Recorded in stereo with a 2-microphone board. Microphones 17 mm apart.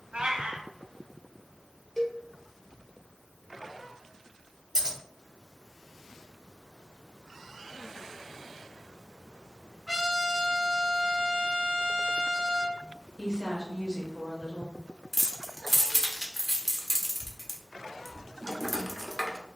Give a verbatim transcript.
He sat musing for a little.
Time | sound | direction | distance
0.1 | a cat meowing | 80° right | 0.7 m
2.0 | a cowbell | 20° left (ahead or behind) | 0.7 m
4.8 | scissors | 30° right (ahead or behind) | 1.5 m
9.9 | a trumpet | 25° right (ahead or behind) | 2 m
13.2 | a woman speaking | 40° right (ahead or behind) | 1.5 m
15.1 | keys jangling | 15° right (ahead or behind) | 0.6 m